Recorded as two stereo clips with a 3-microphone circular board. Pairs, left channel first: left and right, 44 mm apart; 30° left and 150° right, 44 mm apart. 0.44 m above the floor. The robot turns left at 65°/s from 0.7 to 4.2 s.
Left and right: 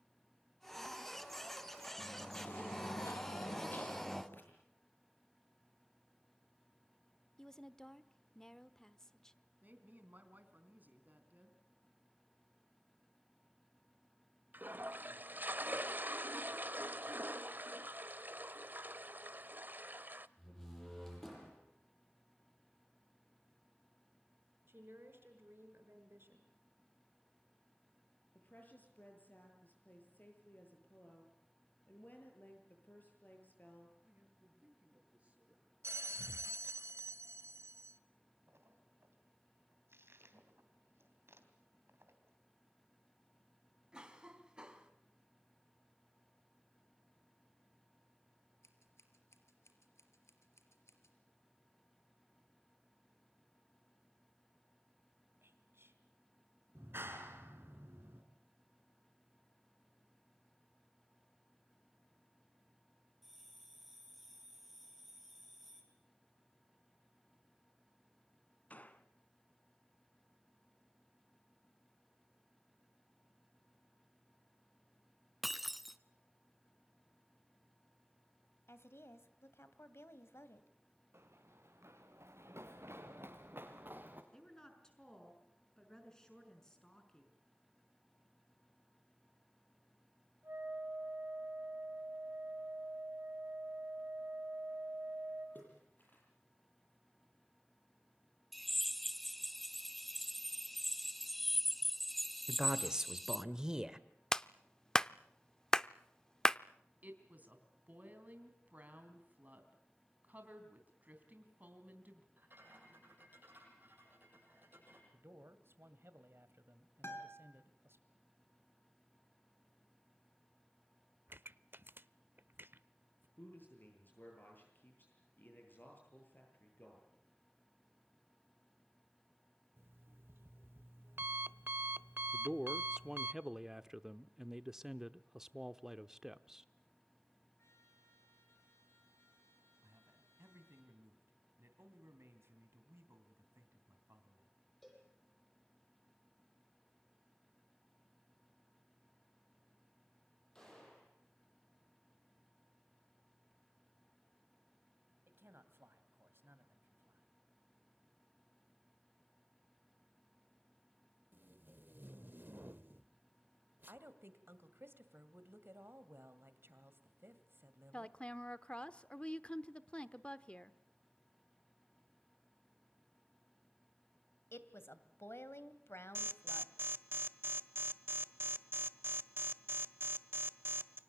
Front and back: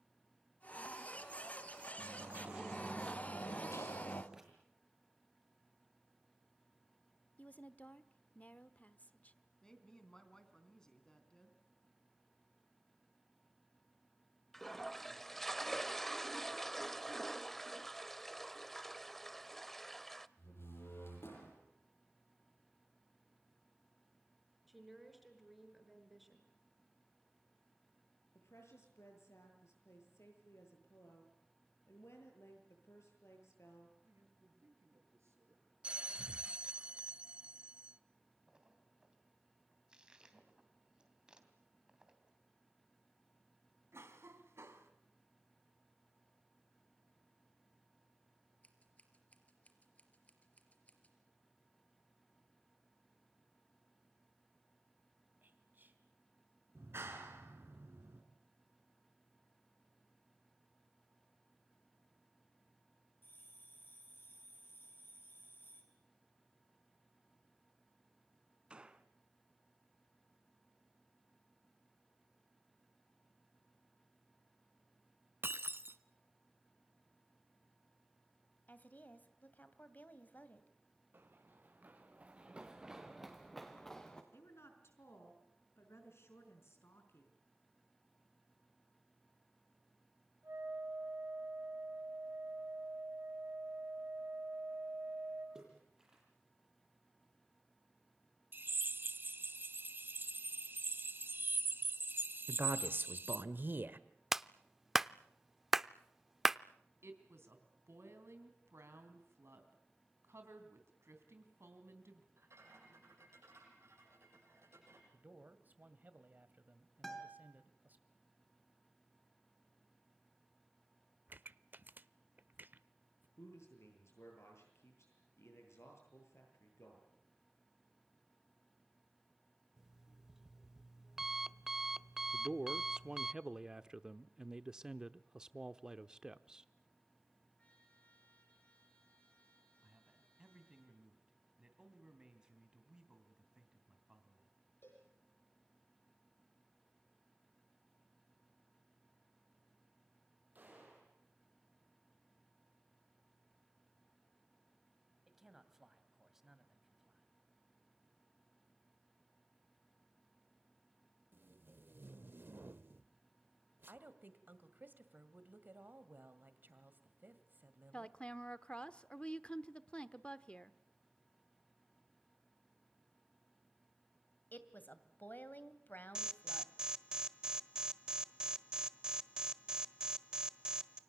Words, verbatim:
He was in a dark, narrow passage. Made me and my wife uneasy, that did. She nourished a dream of ambition. The precious bread sack was placed safely as a pillow, and when at length the first flakes fell, As it is, look how poor Billy is loaded. They were not tall, but rather short and stocky. The goddess was born here. It was a boiling brown flood, covered with drifting foam and debris. The door swung heavily after them, and they descended a Who is the means whereby she keeps the inexhaustible factory going? The door swung heavily after them, and they descended a small flight of steps. I have had everything removed, and it only remains for me to weep over the fate of my father. It cannot fly, of course. None of them can fly. I don't think Uncle Christopher would look at all well like Charles the Fifth, said Lily. Shall I clamber across, or will you come to the plank above here? It was a boiling brown flood.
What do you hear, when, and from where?
2.0 s footsteps: 160° right, 2.5 m; by 4.2 s 5° left, 4 m
4.3 s writing: 130° left, 6.5 m
7.4 s a woman speaking: 20° left, 1.0 m
9.6 s a woman speaking: 45° right, 3.5 m
14.5 s a toilet flushing: 55° right, 0.8 m
20.4 s a door slam: 10° left, 9.5 m
24.7 s a woman speaking: 60° right, 6 m
28.4 s a woman speaking: 40° left, 7.5 m
34.0 s a man speaking: 150° right, 10 m
35.8 s a bell: 85° right, 0.7 m
38.5 s a splash: 80° right, 3 m
43.9 s a cough: 160° right, 3 m
48.6 s scissors: 90° left, 3.5 m
55.4 s whispering: 110° right, 3.5 m
56.8 s a clap: 125° right, 3.5 m
63.2 s a bell: 5° right, 5.5 m
68.7 s a gunshot: 145° left, 1.3 m
75.4 s breaking glass: straight behind, 0.8 m
78.7 s a woman speaking: 80° left, 2 m
81.1 s running footsteps: 110° right, 4.5 m; by 84.2 s 45° right, 4 m
84.3 s a woman speaking: 10° left, 6 m
90.4 s a flute: 130° right, 8 m
95.5 s a splash: 135° left, 10 m
98.5 s a drill: straight behind, 1.1 m
102.5 s a man speaking: 160° right, 1.3 m
104.3 s a clap: 145° left, 0.5 m
107.0 s a woman speaking: 140° right, 3.5 m
112.4 s a rattle: 135° right, 9 m
115.1 s a man speaking: 105° right, 1.8 m
117.0 s a guitar: 115° left, 4.5 m
121.3 s a pop: 110° right, 0.5 m
123.4 s a man speaking: 45° left, 9.5 m
129.8 s an alarm clock: 70° right, 0.6 m
132.3 s a man speaking: 130° right, 0.7 m
137.6 s a trumpet: 90° left, 7.5 m
139.8 s a man speaking: 80° right, 3 m
144.8 s a cowbell: straight ahead, 9 m
150.6 s a gunshot: 160° left, 10 m
155.3 s a man speaking: 70° right, 2.5 m
161.3 s tape being pulled: 120° right, 0.7 m
163.9 s a woman speaking: 110° right, 2.0 m
167.9 s a woman speaking: 60° left, 0.9 m
174.5 s a woman speaking: 75° left, 2 m
176.2 s an alarm: 80° right, 1.3 m